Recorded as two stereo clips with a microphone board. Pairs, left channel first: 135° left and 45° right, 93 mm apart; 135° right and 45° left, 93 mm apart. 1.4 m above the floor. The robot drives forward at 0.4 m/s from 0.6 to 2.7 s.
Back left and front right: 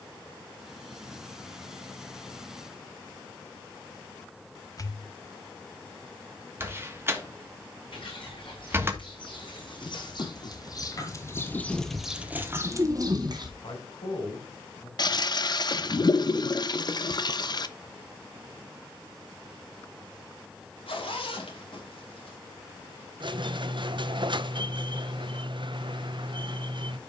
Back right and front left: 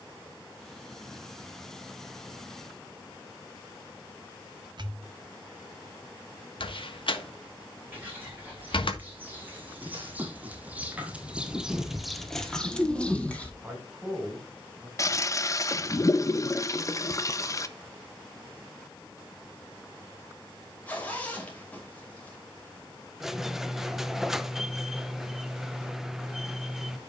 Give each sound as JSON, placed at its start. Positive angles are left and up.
{"t": 4.8, "sound": "a pop", "azimuth_deg": 80, "distance_m": 1.0}
{"t": 6.6, "sound": "a door slam", "azimuth_deg": -110, "distance_m": 1.5}
{"t": 7.9, "sound": "footsteps", "azimuth_deg": 115, "distance_m": 5.0}
{"t": 13.6, "sound": "a man speaking", "azimuth_deg": 125, "distance_m": 4.5}
{"t": 15.0, "sound": "a toilet flushing", "azimuth_deg": 170, "distance_m": 0.7}
{"t": 20.9, "sound": "a zipper", "azimuth_deg": 150, "distance_m": 2.5}
{"t": 23.2, "sound": "a squeak", "azimuth_deg": -40, "distance_m": 0.6}